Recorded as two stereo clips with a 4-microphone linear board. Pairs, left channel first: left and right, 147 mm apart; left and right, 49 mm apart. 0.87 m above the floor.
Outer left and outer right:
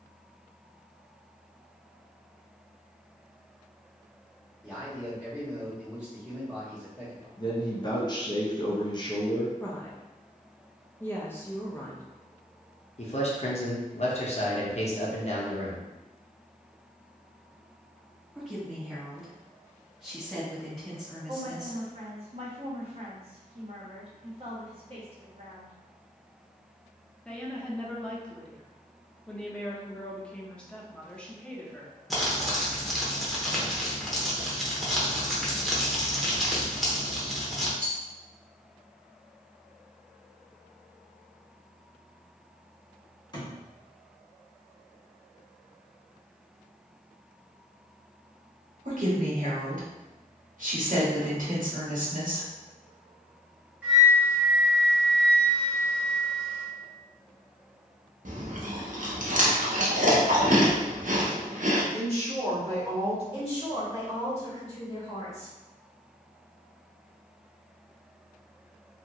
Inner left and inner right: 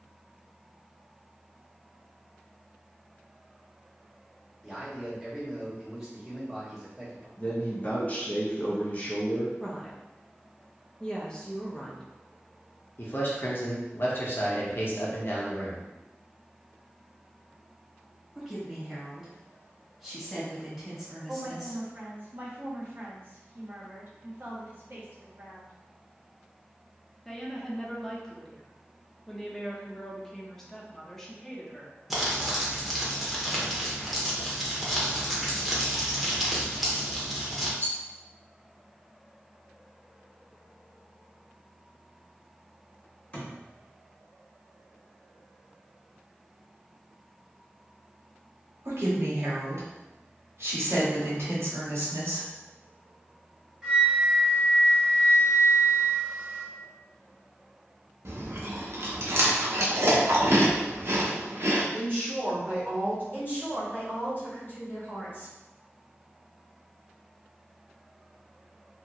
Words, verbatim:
The idea of every mode in which the human body is affected by. Then he vouchsafed over his shoulder. Right. Yes, you are right. He flushed crimson, left her side, and paced up and down the room. Forgive me, Harold, she said with intense earnestness. Oh, my former friends, my former friends, he murmured, and fell with his face to the ground. Diana had never liked Lydia. When the American girl became her stepmother, she hated her. Forgive me, Harold, she said with intense earnestness. In short, they all... In short, they all took her to their hearts.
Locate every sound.
4.6 s a man speaking: 10° right (ahead or behind), 1.4 m
7.4 s a man speaking: 30° left (ahead or behind), 0.6 m
9.6 s a woman speaking: 15° left (ahead or behind), 0.6 m
13.0 s a man speaking: 50° left (ahead or behind), 0.7 m
18.4 s a woman speaking: 5° right (ahead or behind), 2.0 m
21.3 s a woman speaking: 40° right (ahead or behind), 1.2 m
27.2 s a woman speaking: 5° left (ahead or behind), 0.6 m
32.1 s crumpling: centre (ahead or behind), 0.7 m
37.8 s a rattle: 65° right (ahead or behind), 0.9 m
43.3 s a thud: 30° left (ahead or behind), 1.2 m
48.9 s a woman speaking: 65° right (ahead or behind), 1.2 m
53.8 s a flute: 10° right (ahead or behind), 1.3 m
58.2 s chewing: 65° right (ahead or behind), 0.6 m
61.9 s a woman speaking: 40° right (ahead or behind), 1.1 m
63.3 s a woman speaking: 45° left (ahead or behind), 1.6 m